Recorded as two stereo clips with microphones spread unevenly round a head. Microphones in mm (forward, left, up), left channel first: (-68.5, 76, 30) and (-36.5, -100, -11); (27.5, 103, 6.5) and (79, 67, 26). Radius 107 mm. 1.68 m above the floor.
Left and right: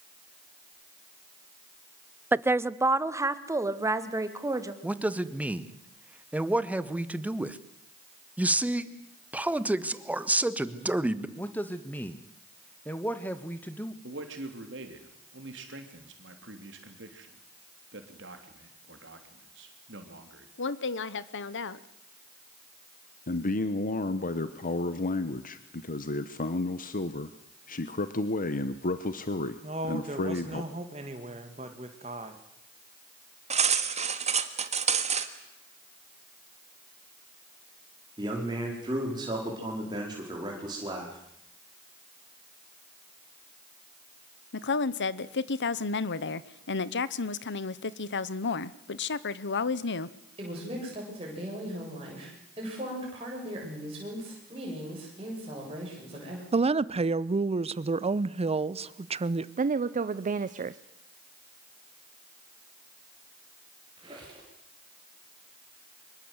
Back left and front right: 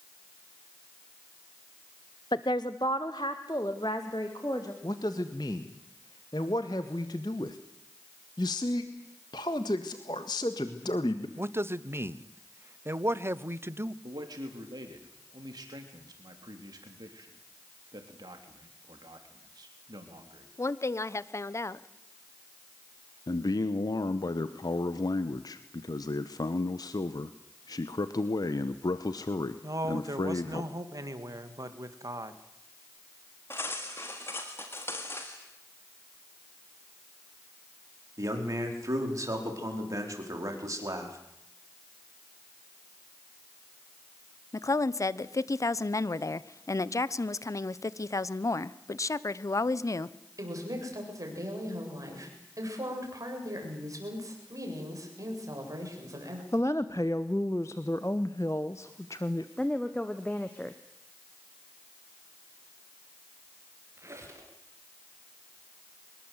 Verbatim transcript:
But there's a bottle half full of raspberry cordial. What does it mean? And what have we to do with it? You see, politics are such a dirty... What does it mean? And what have we to do? What you have related only strengthens my previous conviction that the document or documents no longer... One thing I have found out. And being alarmed by their power of language, because they had found no silver, she crept away in a breathless hurry. Oh, and there was no hope anywhere but with God. The young man threw himself upon the bench with a reckless laugh. McClellan said that fifty thousand men were there, and that Jackson was coming with fifty thousand more, but Shepard, who always knew... It was mixed up with their daily home life, and formed part of their amusements, meetings, and celebrations of everything. The Lenape are rulers of their own hills, which turn the... Then they looked over the banisters.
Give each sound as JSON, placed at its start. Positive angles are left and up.
{"t": 2.3, "sound": "a woman speaking", "azimuth_deg": -165, "distance_m": 0.7}
{"t": 4.8, "sound": "a man speaking", "azimuth_deg": -165, "distance_m": 1.4}
{"t": 8.4, "sound": "a man speaking", "azimuth_deg": -165, "distance_m": 1.4}
{"t": 11.4, "sound": "a man speaking", "azimuth_deg": 15, "distance_m": 1.1}
{"t": 14.0, "sound": "a man speaking", "azimuth_deg": -45, "distance_m": 3.0}
{"t": 20.6, "sound": "a woman speaking", "azimuth_deg": 105, "distance_m": 1.2}
{"t": 23.3, "sound": "a man speaking", "azimuth_deg": 130, "distance_m": 1.1}
{"t": 29.6, "sound": "a man speaking", "azimuth_deg": -15, "distance_m": 2.0}
{"t": 33.5, "sound": "cutlery clinking", "azimuth_deg": -135, "distance_m": 1.6}
{"t": 38.2, "sound": "a man speaking", "azimuth_deg": -10, "distance_m": 5.0}
{"t": 44.5, "sound": "a woman speaking", "azimuth_deg": 110, "distance_m": 1.1}
{"t": 50.4, "sound": "a woman speaking", "azimuth_deg": -15, "distance_m": 7.5}
{"t": 56.5, "sound": "a woman speaking", "azimuth_deg": -140, "distance_m": 0.9}
{"t": 59.6, "sound": "a woman speaking", "azimuth_deg": -125, "distance_m": 0.7}
{"t": 64.0, "sound": "a squeak", "azimuth_deg": -5, "distance_m": 5.5}